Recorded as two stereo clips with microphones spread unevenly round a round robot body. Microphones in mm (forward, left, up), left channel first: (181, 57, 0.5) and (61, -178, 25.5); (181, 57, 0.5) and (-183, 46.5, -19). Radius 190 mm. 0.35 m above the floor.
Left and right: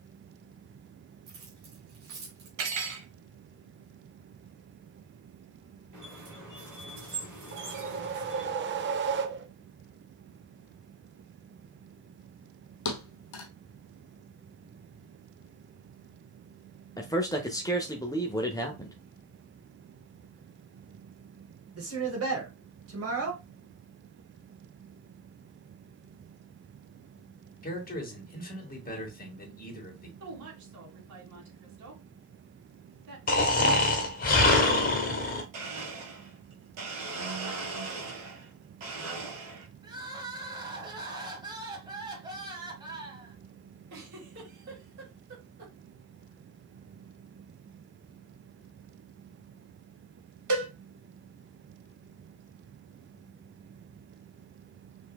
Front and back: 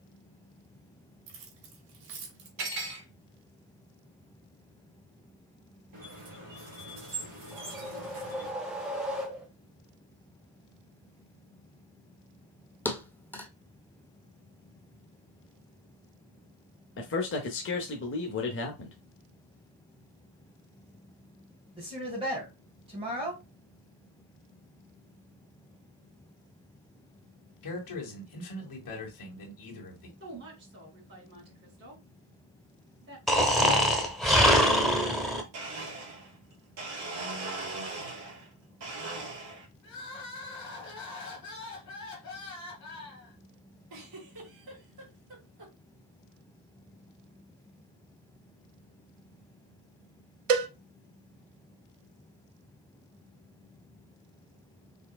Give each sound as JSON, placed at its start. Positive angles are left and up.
{"t": 1.3, "sound": "keys jangling", "azimuth_deg": -165, "distance_m": 3.0}
{"t": 2.6, "sound": "cutlery clinking", "azimuth_deg": -125, "distance_m": 3.5}
{"t": 5.9, "sound": "a squeak", "azimuth_deg": -135, "distance_m": 3.0}
{"t": 7.5, "sound": "a whoosh", "azimuth_deg": -95, "distance_m": 0.7}
{"t": 12.8, "sound": "a thud", "azimuth_deg": 85, "distance_m": 0.8}
{"t": 17.0, "sound": "a man speaking", "azimuth_deg": 15, "distance_m": 0.8}
{"t": 21.8, "sound": "a woman speaking", "azimuth_deg": -105, "distance_m": 1.9}
{"t": 27.6, "sound": "a man speaking", "azimuth_deg": 20, "distance_m": 2.0}
{"t": 30.2, "sound": "a woman speaking", "azimuth_deg": -115, "distance_m": 2.5}
{"t": 33.3, "sound": "snoring", "azimuth_deg": 95, "distance_m": 1.0}
{"t": 35.5, "sound": "a blender", "azimuth_deg": -135, "distance_m": 2.5}
{"t": 39.8, "sound": "crying", "azimuth_deg": -40, "distance_m": 1.9}
{"t": 43.9, "sound": "a giggle", "azimuth_deg": -145, "distance_m": 3.0}
{"t": 50.5, "sound": "a cowbell", "azimuth_deg": -165, "distance_m": 0.8}